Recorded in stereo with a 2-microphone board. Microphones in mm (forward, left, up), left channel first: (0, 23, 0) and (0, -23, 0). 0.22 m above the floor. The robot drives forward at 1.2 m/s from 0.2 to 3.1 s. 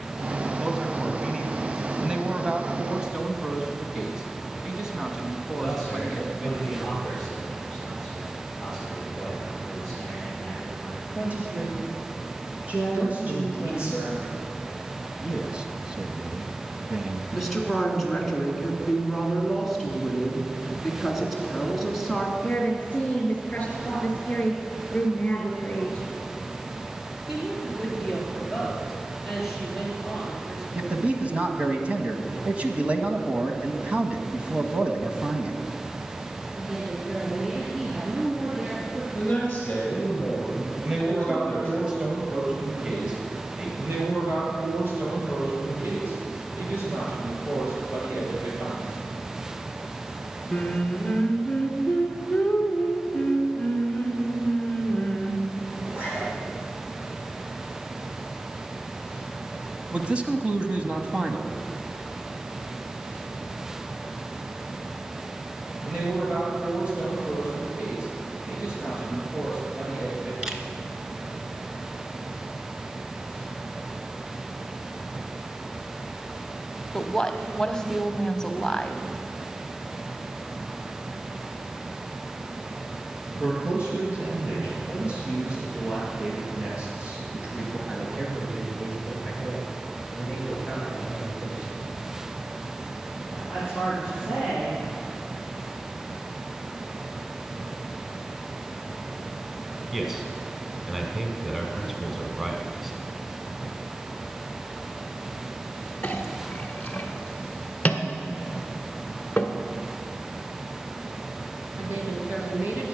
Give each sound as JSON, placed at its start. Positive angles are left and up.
{"t": 0.6, "sound": "a man speaking", "side_deg": -10, "distance_m": 1.5}
{"t": 2.0, "sound": "a man speaking", "side_deg": -20, "distance_m": 1.0}
{"t": 5.6, "sound": "a man speaking", "side_deg": 5, "distance_m": 6.5}
{"t": 11.2, "sound": "a woman speaking", "side_deg": -30, "distance_m": 5.0}
{"t": 12.9, "sound": "a man speaking", "side_deg": -30, "distance_m": 5.5}
{"t": 15.2, "sound": "a man speaking", "side_deg": -20, "distance_m": 1.0}
{"t": 17.3, "sound": "a woman speaking", "side_deg": 0, "distance_m": 2.5}
{"t": 22.4, "sound": "a woman speaking", "side_deg": 30, "distance_m": 4.0}
{"t": 27.3, "sound": "a woman speaking", "side_deg": -5, "distance_m": 4.0}
{"t": 30.8, "sound": "a man speaking", "side_deg": -30, "distance_m": 1.5}
{"t": 36.6, "sound": "a woman speaking", "side_deg": -10, "distance_m": 3.0}
{"t": 39.1, "sound": "a man speaking", "side_deg": 25, "distance_m": 3.0}
{"t": 40.8, "sound": "a man speaking", "side_deg": -25, "distance_m": 4.5}
{"t": 43.8, "sound": "a man speaking", "side_deg": -45, "distance_m": 5.5}
{"t": 50.5, "sound": "singing", "side_deg": 20, "distance_m": 1.3}
{"t": 55.8, "sound": "a zipper", "side_deg": -45, "distance_m": 7.0}
{"t": 59.9, "sound": "a man speaking", "side_deg": -30, "distance_m": 1.2}
{"t": 65.8, "sound": "a man speaking", "side_deg": -25, "distance_m": 4.5}
{"t": 70.4, "sound": "a camera shutter", "side_deg": -15, "distance_m": 1.2}
{"t": 76.9, "sound": "a woman speaking", "side_deg": 15, "distance_m": 1.0}
{"t": 83.4, "sound": "a man speaking", "side_deg": -25, "distance_m": 5.5}
{"t": 87.9, "sound": "a man speaking", "side_deg": -20, "distance_m": 4.0}
{"t": 93.3, "sound": "a woman speaking", "side_deg": -10, "distance_m": 6.0}
{"t": 99.9, "sound": "a man speaking", "side_deg": -5, "distance_m": 1.5}
{"t": 106.0, "sound": "a clink", "side_deg": 30, "distance_m": 1.4}
{"t": 111.8, "sound": "a woman speaking", "side_deg": -40, "distance_m": 2.0}